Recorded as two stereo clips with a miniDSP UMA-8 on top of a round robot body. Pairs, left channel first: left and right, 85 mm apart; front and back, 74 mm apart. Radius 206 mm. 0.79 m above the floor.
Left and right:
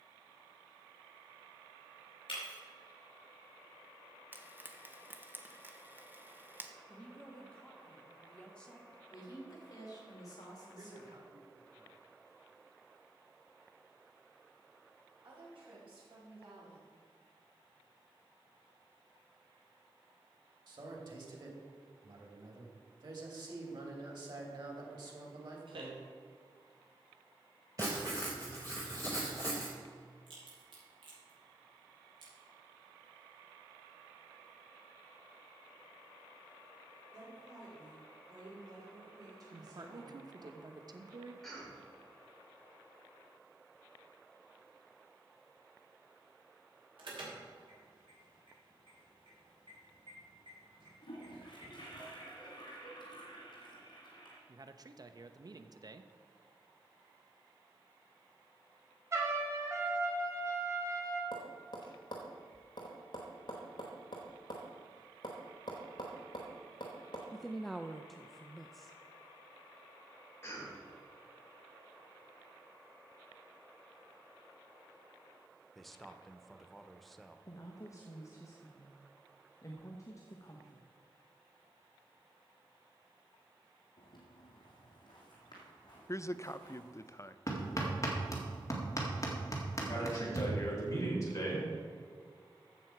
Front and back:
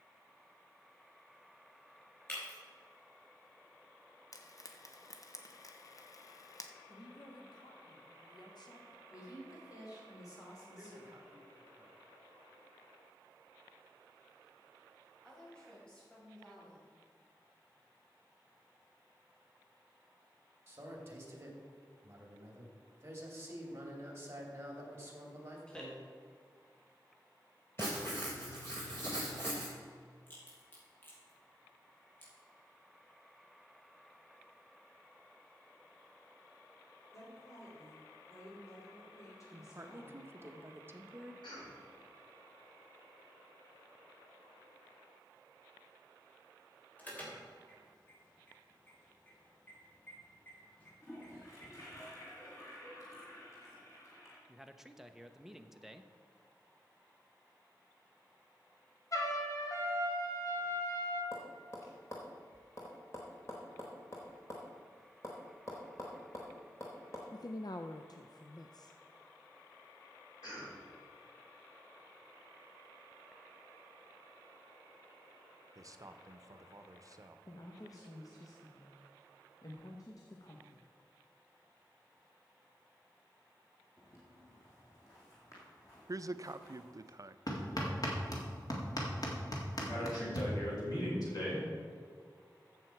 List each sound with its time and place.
2.3 s breaking glass: 65° left, 4.5 m
4.3 s frying: 25° right, 1.2 m
6.9 s a woman speaking: 10° left, 2 m
9.1 s a woman speaking: 40° left, 3 m
10.8 s a man speaking: 110° right, 3 m
15.2 s a woman speaking: 80° right, 5 m
20.7 s a man speaking: 120° right, 3 m
25.7 s a man speaking: 80° right, 1.1 m
27.8 s writing: 45° right, 0.5 m
30.3 s a crack: 65° right, 4.5 m
37.1 s a woman speaking: 50° right, 2.5 m
39.5 s a woman speaking: 125° right, 1.2 m
41.4 s a cough: 5° left, 4.5 m
47.0 s an alarm: 70° right, 3.5 m
51.0 s a toilet flushing: 50° left, 1.9 m
54.5 s a man speaking: 95° right, 1.0 m
59.1 s a trumpet: 40° right, 2 m
61.3 s tapping: 55° left, 0.9 m
67.3 s a woman speaking: straight ahead, 0.7 m
70.4 s a cough: 30° left, 4.5 m
75.8 s a man speaking: straight behind, 1.0 m
77.5 s a woman speaking: 35° left, 1.2 m
84.0 s footsteps: 60° left, 1.5 m; by 87.1 s 50° left, 3.5 m
86.1 s a man speaking: 145° left, 0.5 m
87.5 s hammering: 35° left, 1.9 m
89.8 s a man speaking: 35° left, 4.5 m